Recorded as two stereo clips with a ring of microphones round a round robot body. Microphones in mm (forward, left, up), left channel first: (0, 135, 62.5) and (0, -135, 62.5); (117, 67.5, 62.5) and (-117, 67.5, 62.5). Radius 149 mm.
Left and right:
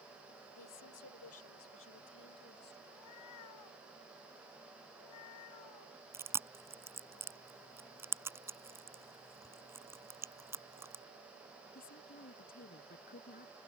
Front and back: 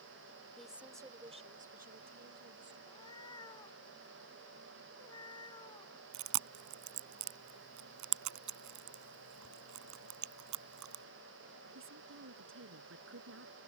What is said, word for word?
These some solutions which are obtained through the study. He sat down at the table but could not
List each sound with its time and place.
0.6 s a woman speaking: 85° left; by 2.8 s 145° left
2.9 s a cat meowing: 70° left
6.1 s chewing: 170° right
11.8 s a woman speaking: 150° left